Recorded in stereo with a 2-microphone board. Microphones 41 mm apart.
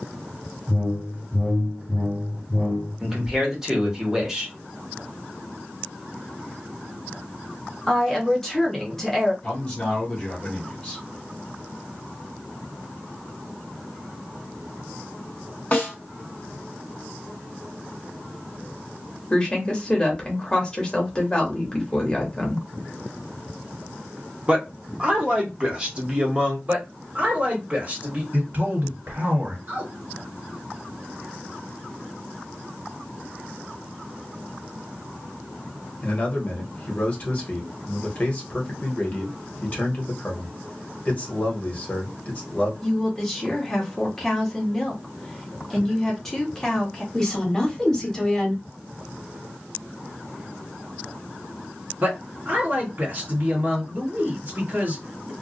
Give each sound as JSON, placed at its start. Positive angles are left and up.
{"t": 0.7, "sound": "a whoosh", "side_deg": -20, "distance_m": 1.7}
{"t": 3.0, "sound": "a man speaking", "side_deg": -10, "distance_m": 1.3}
{"t": 7.9, "sound": "a woman speaking", "side_deg": 10, "distance_m": 0.8}
{"t": 9.4, "sound": "a man speaking", "side_deg": 20, "distance_m": 1.5}
{"t": 15.7, "sound": "a snare drum", "side_deg": 35, "distance_m": 1.7}
{"t": 19.3, "sound": "a woman speaking", "side_deg": 20, "distance_m": 1.0}
{"t": 24.5, "sound": "a man speaking", "side_deg": -25, "distance_m": 0.9}
{"t": 26.7, "sound": "a man speaking", "side_deg": -40, "distance_m": 1.7}
{"t": 28.3, "sound": "a man speaking", "side_deg": -50, "distance_m": 1.8}
{"t": 29.7, "sound": "a woman speaking", "side_deg": -50, "distance_m": 1.4}
{"t": 36.0, "sound": "a man speaking", "side_deg": 35, "distance_m": 1.1}
{"t": 42.8, "sound": "a woman speaking", "side_deg": 10, "distance_m": 1.0}
{"t": 47.1, "sound": "a woman speaking", "side_deg": 5, "distance_m": 1.5}
{"t": 52.0, "sound": "a man speaking", "side_deg": -50, "distance_m": 1.9}